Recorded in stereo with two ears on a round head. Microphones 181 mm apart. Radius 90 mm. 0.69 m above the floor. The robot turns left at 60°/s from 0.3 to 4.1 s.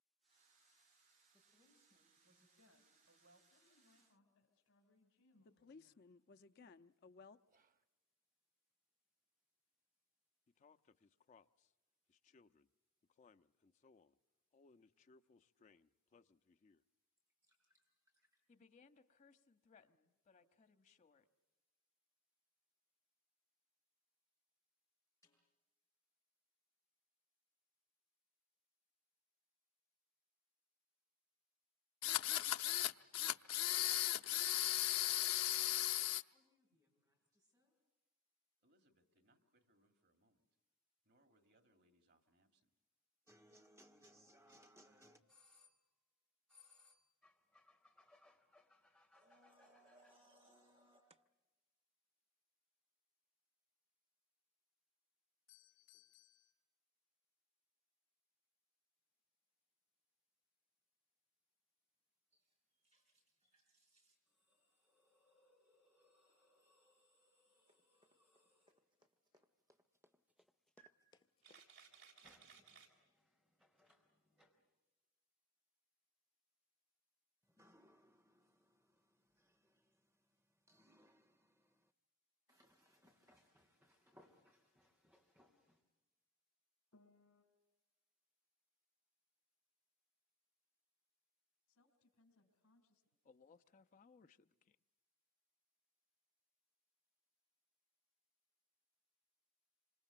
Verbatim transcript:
The policeman was again a well. He talked of his crops, his children, the climate, and so on, all in a cheerful strain, pleasant to hear. He began to curse and threaten, but I cut him short. Elizabeth did not quit her room for a moment, nor were the other ladies often absent. Self depends on consciousness. A lost half hour, said the king.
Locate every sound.
1.3 s a woman speaking: 5° right, 4 m; by 3.4 s 125° right, 4 m
3.5 s a woman speaking: 130° left, 3.5 m; by 6.1 s 90° left, 3.5 m
5.5 s a woman speaking: 55° left (ahead or behind), 0.8 m
7.5 s whispering: 40° right (ahead or behind), 1.0 m
10.5 s a man speaking: 35° left (ahead or behind), 0.6 m
17.2 s dripping: 15° right (ahead or behind), 9 m
18.5 s a woman speaking: 40° left (ahead or behind), 1.3 m
25.2 s a snare drum: 15° left (ahead or behind), 8.5 m
32.0 s a drill: 75° left (ahead or behind), 0.9 m
36.3 s a woman speaking: 15° right (ahead or behind), 7.5 m
38.6 s a man speaking: 55° right (ahead or behind), 2 m
43.3 s a guitar: 15° right (ahead or behind), 1.5 m
45.3 s a doorbell: 5° left (ahead or behind), 2.5 m
47.2 s a squeak: 5° left (ahead or behind), 2 m
49.1 s a blender: 25° right (ahead or behind), 7 m
51.1 s chopping: 30° right (ahead or behind), 0.6 m
55.5 s a doorbell: 55° left (ahead or behind), 3 m
62.3 s a running tap: 35° right (ahead or behind), 5 m
64.3 s a hiss: 10° right (ahead or behind), 9.5 m
67.7 s running footsteps: 30° right (ahead or behind), 3 m; by 71.7 s 40° left (ahead or behind), 0.8 m
70.8 s a camera shutter: 70° right (ahead or behind), 4 m
72.2 s a sliding door: 5° right (ahead or behind), 4.5 m
77.4 s dripping: 15° right (ahead or behind), 0.7 m
82.5 s running footsteps: 20° right (ahead or behind), 3.5 m; by 85.8 s 5° right (ahead or behind), 5 m
86.9 s a piano: 85° left, 4.5 m
91.7 s a woman speaking: 80° left, 4.5 m
93.2 s a man speaking: 40° left (ahead or behind), 0.6 m